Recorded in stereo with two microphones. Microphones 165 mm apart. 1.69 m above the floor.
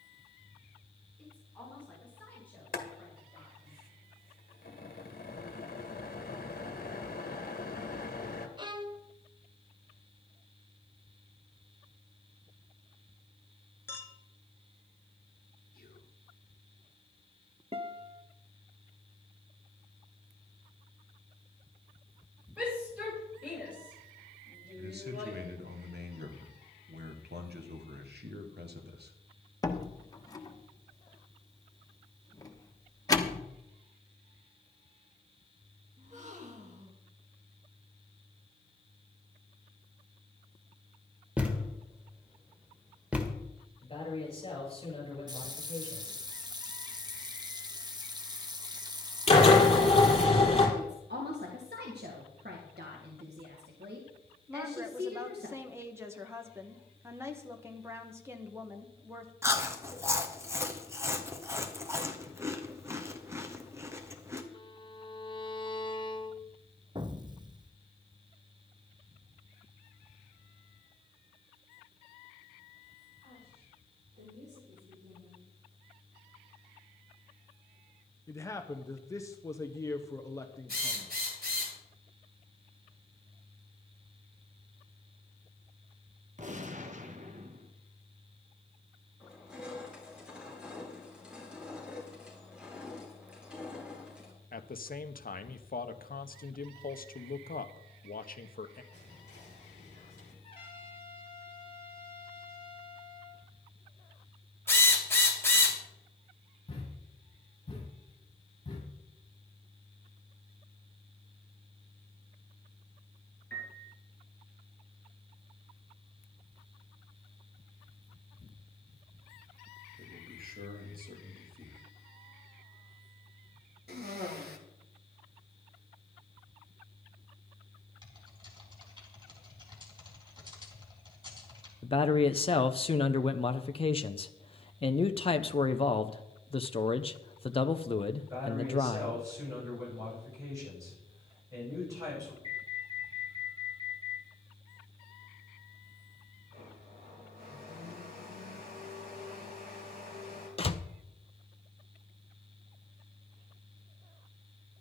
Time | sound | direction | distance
1.2 | a woman speaking | 5° left (ahead or behind) | 5 m
2.7 | boiling | 60° left (ahead or behind) | 1.7 m
8.6 | a violin | 25° right (ahead or behind) | 0.7 m
13.9 | a clink | 15° left (ahead or behind) | 1.7 m
15.7 | whispering | 65° left (ahead or behind) | 1.0 m
17.7 | a guitar | 35° right (ahead or behind) | 0.9 m
22.6 | a shout | 10° right (ahead or behind) | 8 m
24.8 | a man speaking | 85° right | 1.7 m
29.6 | a door slam | 20° left (ahead or behind) | 1.2 m
36.0 | a gasp | 45° right (ahead or behind) | 2.0 m
41.4 | a thud | 10° right (ahead or behind) | 1.5 m
43.8 | a man speaking | 30° left (ahead or behind) | 8 m
45.3 | a running tap | 25° right (ahead or behind) | 1.1 m
49.3 | a drill | 40° left (ahead or behind) | 5.5 m
50.8 | a woman speaking | 85° right | 1.9 m
54.5 | a woman speaking | 15° right (ahead or behind) | 1.5 m
59.4 | chewing | 15° right (ahead or behind) | 1.2 m
64.5 | a violin | 30° left (ahead or behind) | 0.6 m
67.0 | an explosion | 25° right (ahead or behind) | 0.7 m
73.2 | a woman speaking | 80° right | 5 m
78.3 | a man speaking | 20° left (ahead or behind) | 0.9 m
80.7 | a drill | 70° right (ahead or behind) | 5.5 m
86.4 | a gunshot | 45° right (ahead or behind) | 1.1 m
89.2 | crushing | 5° right (ahead or behind) | 4 m
94.5 | a man speaking | 60° left (ahead or behind) | 0.9 m
98.9 | whispering | 85° right | 5.5 m
100.4 | a trumpet | 35° left (ahead or behind) | 3.5 m
104.7 | a drill | 15° left (ahead or behind) | 2.5 m
106.7 | a thud | 25° left (ahead or behind) | 8 m
113.5 | a piano | 70° right (ahead or behind) | 4.5 m
120.0 | a man speaking | 60° right (ahead or behind) | 2.5 m
123.9 | a cough | 75° right (ahead or behind) | 2.5 m
128.0 | typing on a keyboard | 30° right (ahead or behind) | 3.5 m
131.8 | a man speaking | 35° left (ahead or behind) | 0.5 m
138.2 | a man speaking | 20° right (ahead or behind) | 8.5 m
142.4 | an alarm | 35° right (ahead or behind) | 4.5 m
146.5 | a blender | 65° right (ahead or behind) | 7 m
150.6 | a door slam | 35° left (ahead or behind) | 0.6 m